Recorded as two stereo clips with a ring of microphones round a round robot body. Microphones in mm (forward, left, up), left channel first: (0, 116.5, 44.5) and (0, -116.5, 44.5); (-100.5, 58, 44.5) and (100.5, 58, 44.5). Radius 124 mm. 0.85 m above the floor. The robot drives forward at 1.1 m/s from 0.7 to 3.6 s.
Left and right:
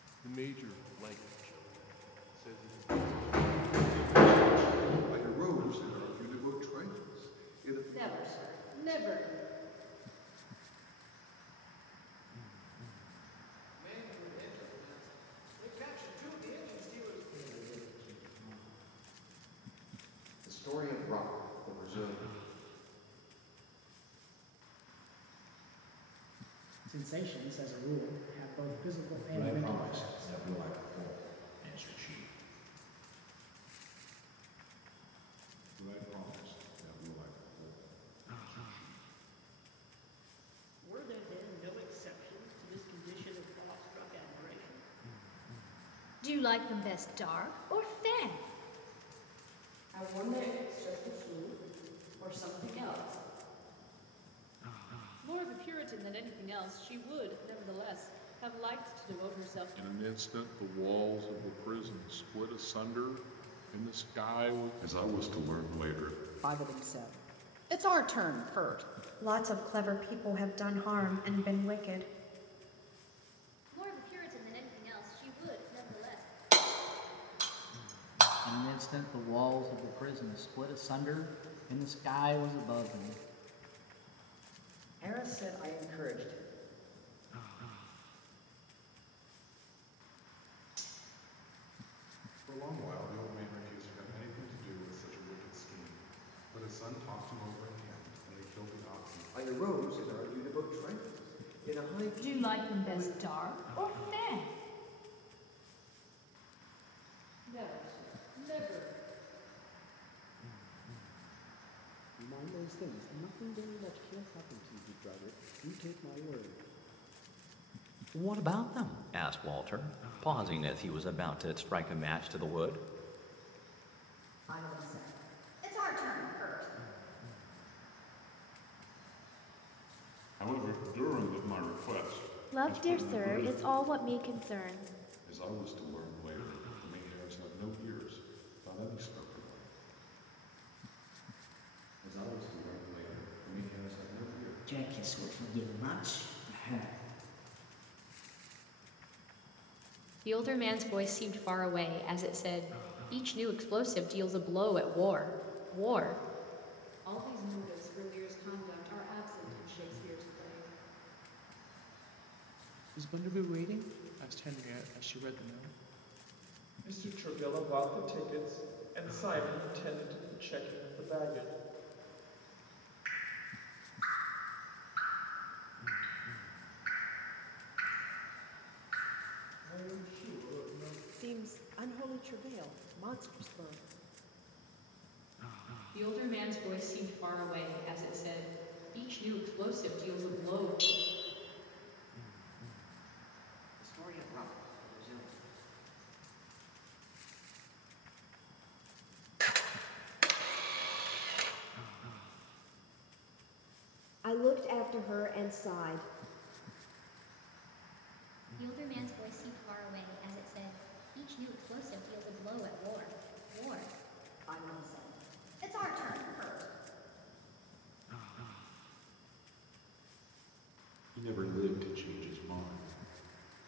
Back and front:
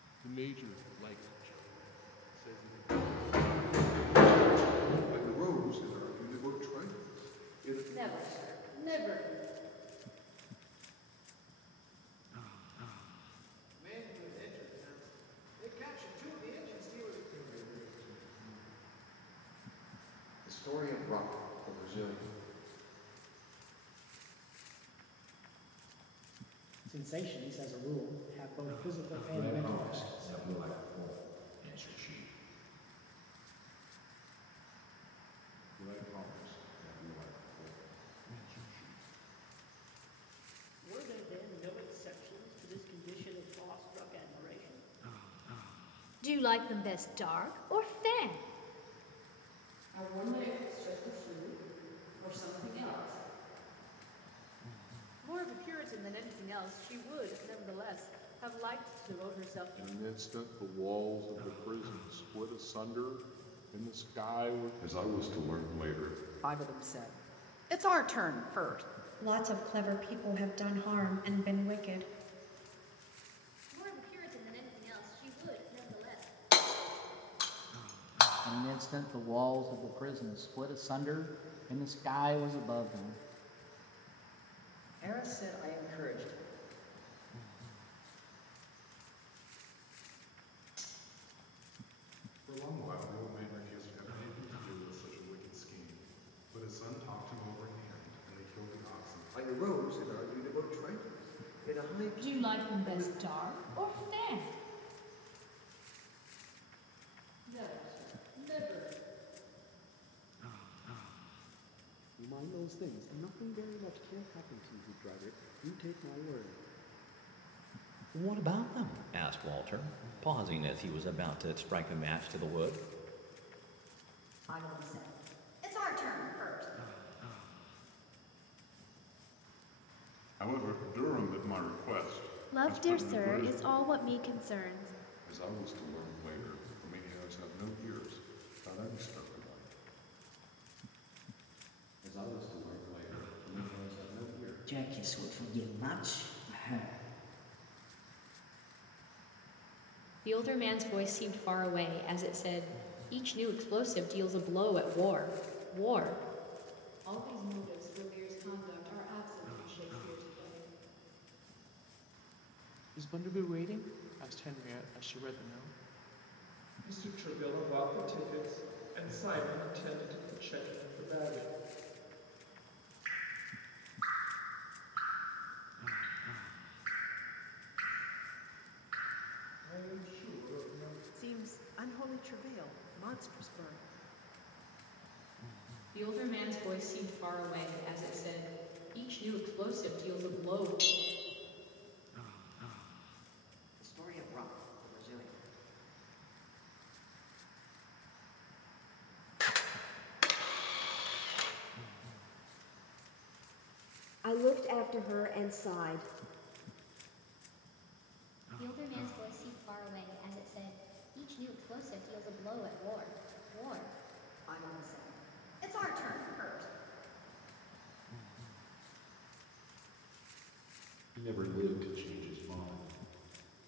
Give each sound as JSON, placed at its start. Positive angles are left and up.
{"t": 0.2, "sound": "a man speaking", "azimuth_deg": 165, "distance_m": 0.6}
{"t": 2.9, "sound": "hammering", "azimuth_deg": 170, "distance_m": 1.6}
{"t": 5.1, "sound": "a man speaking", "azimuth_deg": -125, "distance_m": 1.6}
{"t": 7.9, "sound": "a woman speaking", "azimuth_deg": -80, "distance_m": 2.5}
{"t": 13.8, "sound": "a man speaking", "azimuth_deg": -90, "distance_m": 3.0}
{"t": 17.3, "sound": "a man speaking", "azimuth_deg": -45, "distance_m": 3.0}
{"t": 20.5, "sound": "a man speaking", "azimuth_deg": 145, "distance_m": 4.0}
{"t": 26.9, "sound": "a man speaking", "azimuth_deg": -90, "distance_m": 0.7}
{"t": 29.3, "sound": "a man speaking", "azimuth_deg": -35, "distance_m": 3.5}
{"t": 35.8, "sound": "a man speaking", "azimuth_deg": -105, "distance_m": 1.1}
{"t": 40.8, "sound": "a man speaking", "azimuth_deg": -130, "distance_m": 1.3}
{"t": 46.2, "sound": "a woman speaking", "azimuth_deg": 135, "distance_m": 0.6}
{"t": 49.9, "sound": "a woman speaking", "azimuth_deg": -45, "distance_m": 2.0}
{"t": 55.2, "sound": "a woman speaking", "azimuth_deg": -65, "distance_m": 0.8}
{"t": 59.8, "sound": "a man speaking", "azimuth_deg": -70, "distance_m": 0.5}
{"t": 64.8, "sound": "a man speaking", "azimuth_deg": -80, "distance_m": 1.1}
{"t": 66.4, "sound": "a woman speaking", "azimuth_deg": -75, "distance_m": 0.5}
{"t": 69.2, "sound": "a woman speaking", "azimuth_deg": -15, "distance_m": 0.8}
{"t": 73.7, "sound": "a woman speaking", "azimuth_deg": -45, "distance_m": 1.0}
{"t": 76.5, "sound": "hammering", "azimuth_deg": -145, "distance_m": 0.6}
{"t": 78.5, "sound": "a man speaking", "azimuth_deg": 80, "distance_m": 0.5}
{"t": 85.0, "sound": "a man speaking", "azimuth_deg": -175, "distance_m": 1.5}
{"t": 90.8, "sound": "cutlery clinking", "azimuth_deg": -95, "distance_m": 2.5}
{"t": 92.5, "sound": "a man speaking", "azimuth_deg": 180, "distance_m": 1.4}
{"t": 99.3, "sound": "a man speaking", "azimuth_deg": 165, "distance_m": 1.3}
{"t": 102.2, "sound": "a woman speaking", "azimuth_deg": 20, "distance_m": 0.9}
{"t": 107.5, "sound": "a woman speaking", "azimuth_deg": -30, "distance_m": 3.0}
{"t": 112.2, "sound": "a man speaking", "azimuth_deg": 155, "distance_m": 0.6}
{"t": 118.1, "sound": "a man speaking", "azimuth_deg": -5, "distance_m": 0.5}
{"t": 124.5, "sound": "a woman speaking", "azimuth_deg": -165, "distance_m": 3.5}
{"t": 130.4, "sound": "a man speaking", "azimuth_deg": 145, "distance_m": 1.3}
{"t": 132.5, "sound": "a woman speaking", "azimuth_deg": 175, "distance_m": 0.6}
{"t": 135.3, "sound": "a man speaking", "azimuth_deg": 150, "distance_m": 1.6}
{"t": 142.0, "sound": "a man speaking", "azimuth_deg": -120, "distance_m": 1.5}
{"t": 144.7, "sound": "a man speaking", "azimuth_deg": 145, "distance_m": 1.9}
{"t": 150.2, "sound": "a woman speaking", "azimuth_deg": 180, "distance_m": 0.8}
{"t": 157.1, "sound": "a woman speaking", "azimuth_deg": -55, "distance_m": 1.4}
{"t": 163.0, "sound": "a woman speaking", "azimuth_deg": -90, "distance_m": 0.6}
{"t": 166.8, "sound": "a woman speaking", "azimuth_deg": -40, "distance_m": 2.0}
{"t": 173.1, "sound": "dripping", "azimuth_deg": -40, "distance_m": 3.5}
{"t": 179.6, "sound": "a man speaking", "azimuth_deg": 145, "distance_m": 3.5}
{"t": 181.2, "sound": "a woman speaking", "azimuth_deg": -155, "distance_m": 0.7}
{"t": 185.9, "sound": "a woman speaking", "azimuth_deg": -145, "distance_m": 2.5}
{"t": 190.8, "sound": "a bell", "azimuth_deg": 155, "distance_m": 0.5}
{"t": 193.8, "sound": "a man speaking", "azimuth_deg": -175, "distance_m": 2.5}
{"t": 199.4, "sound": "a camera shutter", "azimuth_deg": -145, "distance_m": 0.6}
{"t": 204.2, "sound": "a woman speaking", "azimuth_deg": 145, "distance_m": 0.5}
{"t": 208.6, "sound": "a woman speaking", "azimuth_deg": -110, "distance_m": 0.9}
{"t": 214.5, "sound": "a woman speaking", "azimuth_deg": -175, "distance_m": 3.0}
{"t": 221.2, "sound": "a man speaking", "azimuth_deg": -70, "distance_m": 1.7}